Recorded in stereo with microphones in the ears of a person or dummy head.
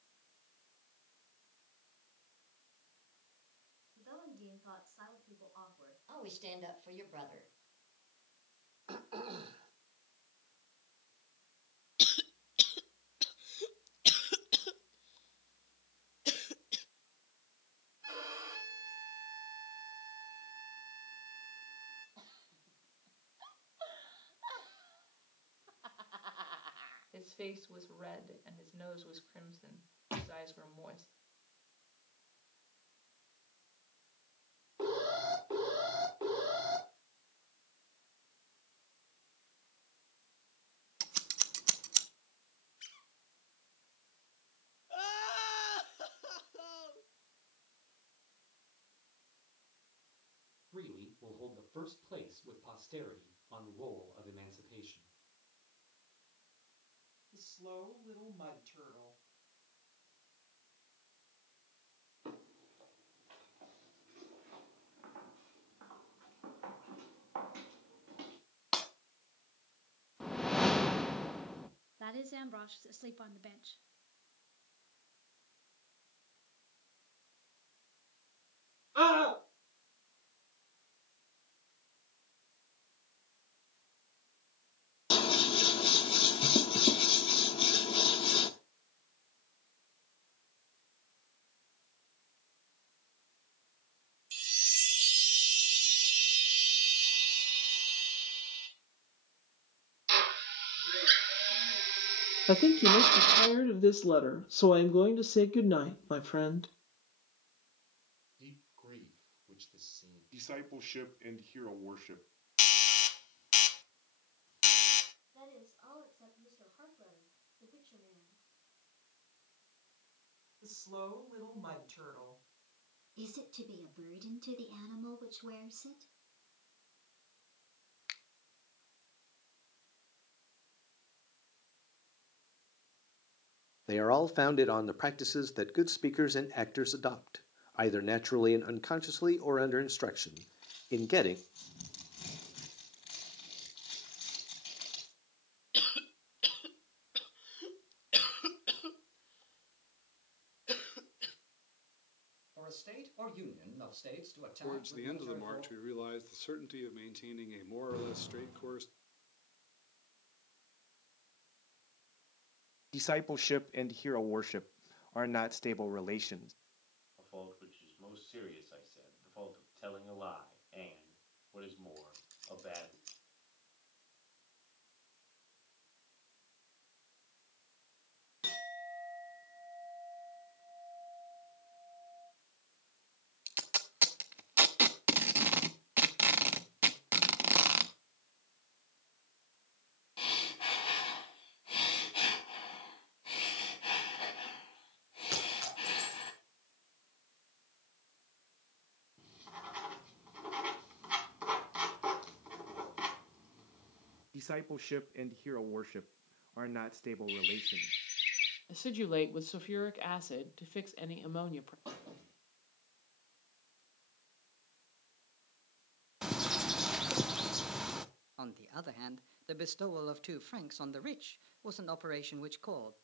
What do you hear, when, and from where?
4.0 s a woman speaking: 75° right (ahead or behind), 5.5 m
6.1 s a woman speaking: 35° right (ahead or behind), 4.5 m
8.9 s throat clearing: 25° right (ahead or behind), 1.3 m
12.0 s a cough: 35° left (ahead or behind), 0.5 m
18.0 s a violin: 20° right (ahead or behind), 1.2 m
22.2 s a giggle: 25° right (ahead or behind), 1.4 m
27.1 s a woman speaking: 5° right (ahead or behind), 4 m
30.1 s a thud: 15° right (ahead or behind), 7 m
34.8 s an alarm: 25° right (ahead or behind), 9.5 m
41.0 s scissors: 65° right (ahead or behind), 0.8 m
42.8 s a squeak: 35° left (ahead or behind), 2 m
44.9 s crying: 40° left (ahead or behind), 0.9 m
50.7 s a man speaking: 25° right (ahead or behind), 5.5 m
57.3 s a woman speaking: 45° right (ahead or behind), 5 m
62.2 s footsteps: 30° right (ahead or behind), 6 m; by 68.4 s 55° right (ahead or behind), 4 m
68.7 s breaking glass: 5° left (ahead or behind), 2.5 m
70.2 s a whoosh: centre (ahead or behind), 0.7 m
72.0 s a woman speaking: 55° right (ahead or behind), 0.9 m
79.0 s a scream: 20° right (ahead or behind), 9 m
85.1 s scissors: 35° left (ahead or behind), 1.2 m
94.3 s a chime: 85° right, 2.5 m
100.1 s a drill: 55° right (ahead or behind), 0.6 m
102.5 s a woman speaking: 35° left (ahead or behind), 1.0 m
108.4 s a man speaking: 25° right (ahead or behind), 3 m
110.3 s a man speaking: 40° right (ahead or behind), 1.6 m
112.6 s a doorbell: 35° left (ahead or behind), 1.2 m
115.3 s a woman speaking: 25° right (ahead or behind), 6.5 m
120.6 s a woman speaking: 70° right (ahead or behind), 4 m
123.2 s a woman speaking: 65° right (ahead or behind), 9.5 m
128.1 s a finger snap: 45° left (ahead or behind), 0.7 m
133.9 s a man speaking: 15° left (ahead or behind), 0.7 m
140.4 s crumpling: 30° left (ahead or behind), 8 m
145.7 s a cough: 10° left (ahead or behind), 2 m
152.6 s a man speaking: 40° right (ahead or behind), 6 m
154.6 s a man speaking: 45° left (ahead or behind), 1.4 m
157.9 s an explosion: 75° right (ahead or behind), 5.5 m
162.9 s a man speaking: 20° left (ahead or behind), 0.5 m
167.2 s a man speaking: centre (ahead or behind), 5 m
172.0 s scissors: 90° right, 4 m
178.4 s a clink: 10° right (ahead or behind), 7 m
183.5 s tape being pulled: 10° right (ahead or behind), 1.0 m
190.2 s breathing: 25° left (ahead or behind), 2 m
195.3 s a clink: 20° right (ahead or behind), 8 m
199.2 s writing: 5° right (ahead or behind), 4 m
204.3 s a man speaking: 55° right (ahead or behind), 0.6 m
207.3 s a bird: 60° left (ahead or behind), 2 m
208.7 s a woman speaking: 40° left (ahead or behind), 1.0 m
211.8 s a squeak: 20° right (ahead or behind), 9.5 m
216.2 s a bird: 5° right (ahead or behind), 0.6 m
218.4 s a man speaking: 60° right (ahead or behind), 0.5 m